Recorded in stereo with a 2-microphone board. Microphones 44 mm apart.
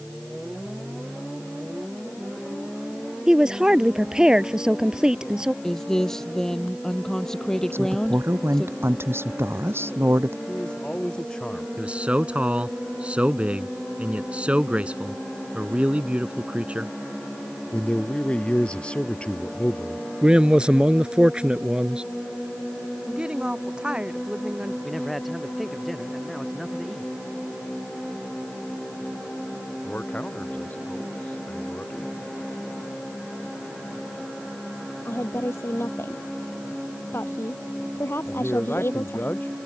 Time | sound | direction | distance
3.3 | a woman speaking | 15° right (ahead or behind) | ?
5.6 | a woman speaking | 10° left (ahead or behind) | ?
7.7 | a woman speaking | 65° right (ahead or behind) | ?
10.5 | a man speaking | 20° left (ahead or behind) | ?
11.8 | a man speaking | 30° right (ahead or behind) | ?
17.7 | a man speaking | 25° left (ahead or behind) | ?
20.2 | a man speaking | 20° right (ahead or behind) | ?
23.1 | a woman speaking | 20° right (ahead or behind) | ?
24.8 | a man speaking | centre (ahead or behind) | ?
29.8 | a man speaking | 35° left (ahead or behind) | ?
35.0 | a woman speaking | 70° left (ahead or behind) | ?
38.3 | a man speaking | 50° left (ahead or behind) | ?